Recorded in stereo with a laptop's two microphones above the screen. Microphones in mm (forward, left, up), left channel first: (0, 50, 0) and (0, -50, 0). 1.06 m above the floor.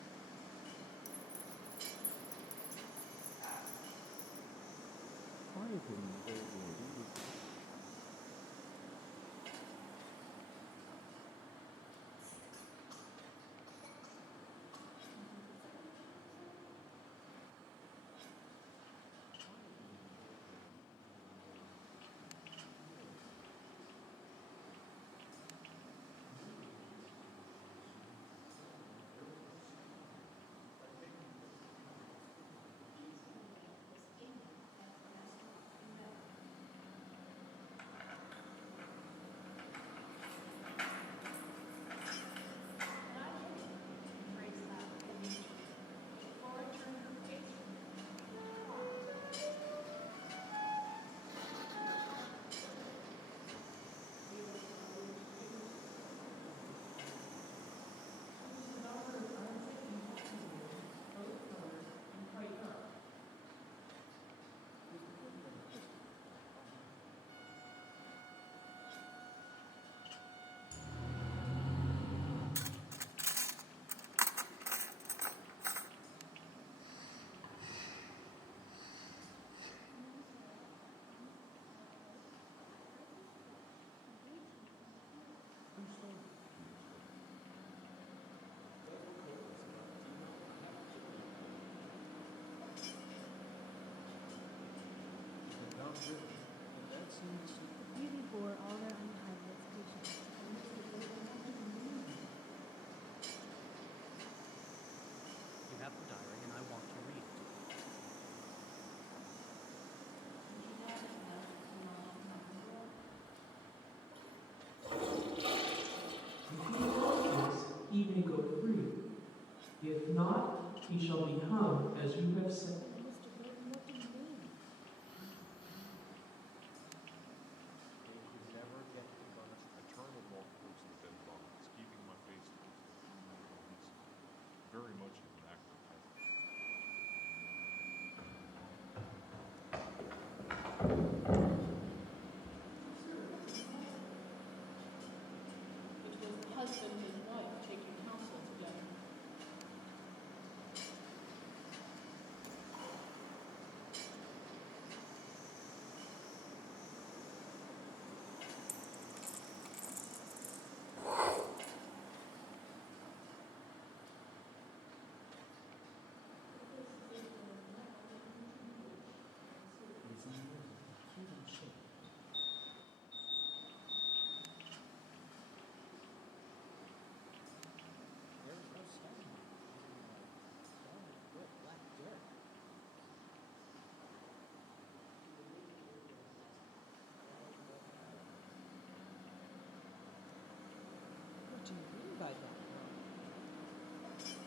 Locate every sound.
1.1 s keys jangling: 35° left (ahead or behind), 1.2 m
3.4 s a dog barking: 40° left (ahead or behind), 7.5 m
5.5 s a man speaking: 35° left (ahead or behind), 0.7 m
7.2 s a pop: 5° right (ahead or behind), 1.0 m
12.2 s a cough: 35° right (ahead or behind), 6.5 m
15.1 s a woman speaking: 40° left (ahead or behind), 6.5 m
19.4 s a man speaking: 30° left (ahead or behind), 2 m
26.3 s a man speaking: 75° left (ahead or behind), 9 m
29.1 s a man speaking: 5° left (ahead or behind), 9.5 m
30.8 s a man speaking: 15° left (ahead or behind), 4 m
32.9 s a woman speaking: 80° left, 7 m
37.8 s keys jangling: 10° left (ahead or behind), 4.5 m
43.1 s a woman speaking: 10° right (ahead or behind), 7.5 m
48.3 s a flute: 60° right (ahead or behind), 2 m
51.2 s a sliding door: 35° right (ahead or behind), 1.2 m
54.3 s a woman speaking: 70° left (ahead or behind), 9.5 m
58.3 s a woman speaking: 15° left (ahead or behind), 7 m
64.8 s a man speaking: 15° left (ahead or behind), 1.8 m
67.3 s a violin: 40° left (ahead or behind), 5 m
70.7 s a siren: 50° left (ahead or behind), 5.5 m; by 72.5 s 70° left (ahead or behind), 6.5 m
72.5 s cutlery clinking: 25° right (ahead or behind), 0.5 m
76.8 s breathing: 55° right (ahead or behind), 4.5 m
79.8 s a woman speaking: 30° right (ahead or behind), 1.4 m
85.8 s a man speaking: 45° right (ahead or behind), 1.6 m
88.8 s a man speaking: 75° left (ahead or behind), 2.5 m
95.5 s a man speaking: 50° left (ahead or behind), 1.4 m
97.8 s a woman speaking: 15° right (ahead or behind), 0.6 m
100.3 s a woman speaking: 75° left (ahead or behind), 2 m
105.7 s a man speaking: 10° left (ahead or behind), 0.7 m
110.5 s a woman speaking: 70° left (ahead or behind), 8 m
113.0 s a toilet flushing: 75° right (ahead or behind), 2 m
116.5 s a woman speaking: 20° left (ahead or behind), 8.5 m
122.8 s a woman speaking: 80° right, 1.3 m
124.9 s a phone buzzing: 55° left (ahead or behind), 9 m
128.1 s a man speaking: 45° left (ahead or behind), 1.4 m
129.8 s a man speaking: 5° right (ahead or behind), 1.4 m
136.2 s a flute: 30° right (ahead or behind), 5.5 m
138.2 s running footsteps: 25° right (ahead or behind), 7 m; by 141.0 s centre (ahead or behind), 5.5 m
140.0 s a thud: 30° left (ahead or behind), 1.7 m
142.8 s a woman speaking: 50° left (ahead or behind), 8.5 m
146.0 s a woman speaking: 80° right, 2.5 m
152.3 s a splash: 40° right (ahead or behind), 4.5 m
158.7 s a dropped coin: 5° right (ahead or behind), 0.8 m
161.0 s a whoosh: 20° right (ahead or behind), 0.8 m
166.5 s a woman speaking: 40° right (ahead or behind), 4.5 m
170.0 s a man speaking: 65° right (ahead or behind), 1.5 m
172.0 s a fire alarm: 15° left (ahead or behind), 2 m
178.4 s a man speaking: 45° right (ahead or behind), 1.3 m
185.2 s a man speaking: 45° left (ahead or behind), 3.5 m
191.5 s a woman speaking: 65° left (ahead or behind), 0.7 m